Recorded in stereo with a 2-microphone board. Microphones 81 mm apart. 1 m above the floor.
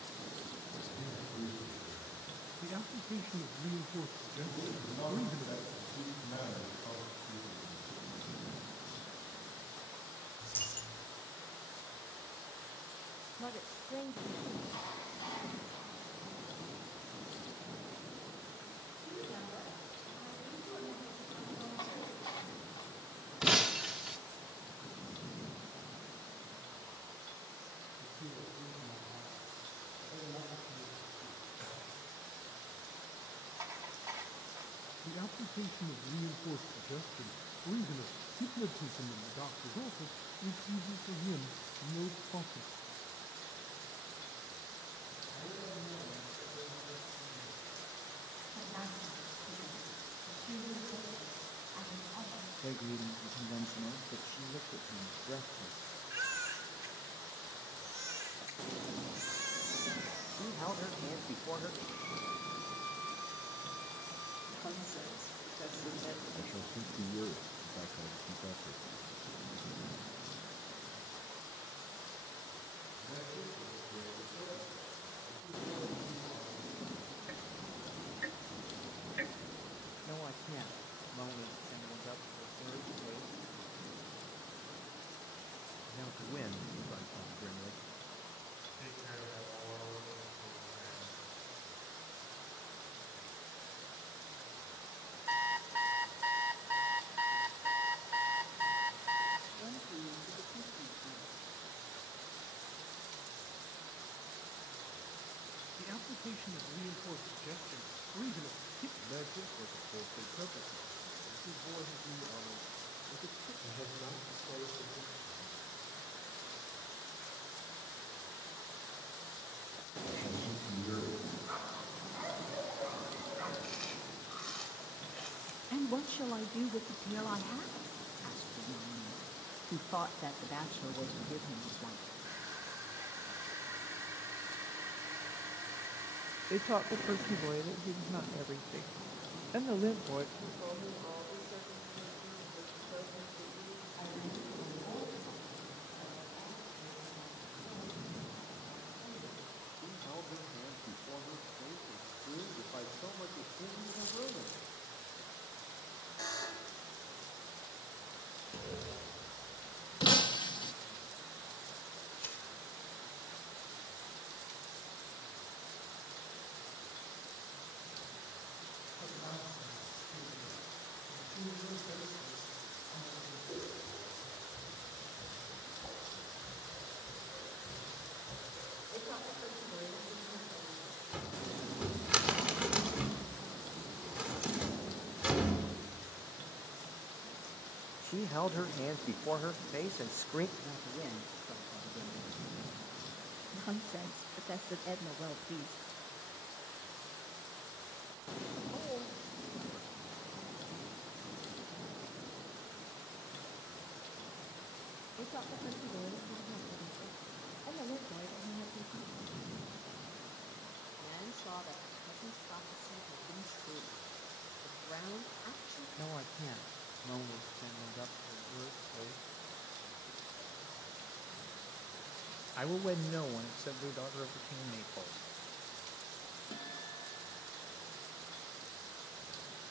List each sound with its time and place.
0.9 s a man speaking: 85° left, 9.5 m
2.6 s a man speaking: 35° right (ahead or behind), 1.0 m
4.5 s a man speaking: 75° left (ahead or behind), 7 m
10.4 s a dropped coin: 25° left (ahead or behind), 0.7 m
13.4 s a woman speaking: 25° left (ahead or behind), 0.8 m
14.7 s dishes clattering: 65° left (ahead or behind), 9 m
19.0 s a woman speaking: 30° left (ahead or behind), 5.5 m
21.8 s dishes clattering: 70° left (ahead or behind), 1.4 m
23.4 s breaking glass: 10° right (ahead or behind), 1.0 m
28.0 s a man speaking: 65° right (ahead or behind), 6.5 m
31.6 s dishes clattering: 25° left (ahead or behind), 8.5 m
33.6 s dishes clattering: 40° right (ahead or behind), 1.5 m
35.0 s a man speaking: 65° left (ahead or behind), 0.6 m
45.3 s a man speaking: 75° left (ahead or behind), 8.5 m
48.5 s a woman speaking: 20° right (ahead or behind), 7 m
52.6 s a man speaking: 40° left (ahead or behind), 1.1 m
56.1 s a baby crying: 45° right (ahead or behind), 1.9 m
60.3 s a man speaking: 35° left (ahead or behind), 1.1 m
61.8 s a violin: 30° left (ahead or behind), 6 m
64.5 s a woman speaking: 30° left (ahead or behind), 2.5 m
66.3 s a man speaking: 35° left (ahead or behind), 0.6 m
73.0 s a man speaking: 45° left (ahead or behind), 8 m
77.3 s ticking: 30° right (ahead or behind), 0.7 m
80.1 s a man speaking: 40° left (ahead or behind), 0.9 m
85.9 s a man speaking: 25° left (ahead or behind), 0.5 m
88.8 s a man speaking: 5° right (ahead or behind), 7.5 m
95.3 s an alarm clock: 30° right (ahead or behind), 0.8 m
99.6 s a woman speaking: 65° right (ahead or behind), 1.8 m
105.8 s a man speaking: 15° right (ahead or behind), 0.9 m
109.0 s a man speaking: 60° right (ahead or behind), 0.8 m
113.6 s a man speaking: 30° left (ahead or behind), 2.5 m
120.0 s a man speaking: 50° left (ahead or behind), 5.5 m
121.5 s a dog barking: 20° right (ahead or behind), 3.5 m
123.6 s chewing: 5° left (ahead or behind), 4.5 m
125.7 s a woman speaking: 20° left (ahead or behind), 0.9 m
132.2 s crushing: 40° right (ahead or behind), 2.5 m
136.5 s a woman speaking: 35° right (ahead or behind), 0.6 m
140.3 s a woman speaking: 70° right (ahead or behind), 4 m
144.0 s a woman speaking: 85° left, 8 m
149.7 s a man speaking: 60° left (ahead or behind), 1.7 m
153.9 s a dropped coin: 20° left (ahead or behind), 1.0 m
156.2 s a buzzer: 55° left (ahead or behind), 1.3 m
158.5 s a clunk: 30° right (ahead or behind), 6.5 m
160.0 s breaking glass: 85° left, 0.8 m
162.2 s a dropped coin: 30° left (ahead or behind), 1.0 m
169.0 s a woman speaking: 80° left, 6 m
173.5 s scissors: 20° right (ahead or behind), 4.5 m
178.9 s a woman speaking: 20° right (ahead or behind), 5 m
181.1 s a cupboard door: 15° right (ahead or behind), 3.5 m
188.0 s a man speaking: 30° left (ahead or behind), 0.7 m
190.6 s a man speaking: 5° left (ahead or behind), 1.4 m
193.5 s a woman speaking: 20° right (ahead or behind), 0.7 m
198.7 s a man speaking: 20° left (ahead or behind), 1.3 m
205.2 s a woman speaking: 40° left (ahead or behind), 1.0 m
211.0 s a woman speaking: 50° left (ahead or behind), 1.2 m
216.0 s a man speaking: 50° left (ahead or behind), 0.8 m
222.6 s a man speaking: 15° left (ahead or behind), 0.6 m
226.5 s a guitar: 70° left (ahead or behind), 2.0 m